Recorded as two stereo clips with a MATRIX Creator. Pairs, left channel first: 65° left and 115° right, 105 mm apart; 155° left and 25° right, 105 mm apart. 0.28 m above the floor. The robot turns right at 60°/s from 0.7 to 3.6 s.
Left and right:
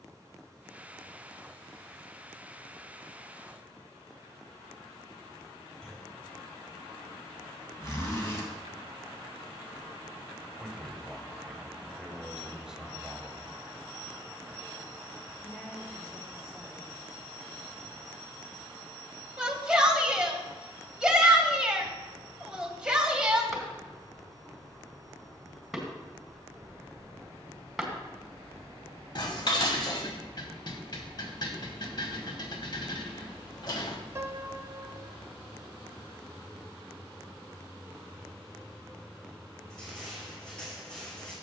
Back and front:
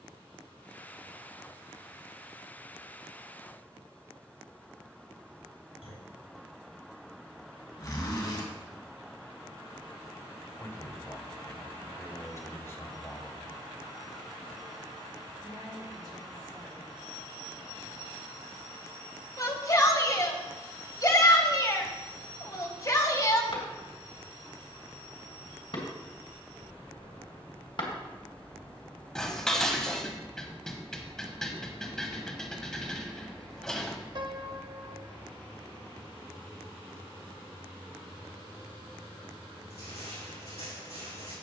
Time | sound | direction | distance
5.8 | a clunk | 150° left | 4.5 m
7.8 | a zipper | 120° left | 2 m
10.6 | a man speaking | 175° left | 1.2 m
15.4 | a woman speaking | 10° right | 4 m
19.4 | a shout | 170° left | 1.4 m
23.5 | a clap | 160° left | 2.5 m
29.1 | dishes clattering | 75° left | 1.2 m
34.1 | a piano | 55° right | 0.5 m
39.7 | crushing | 150° left | 4.5 m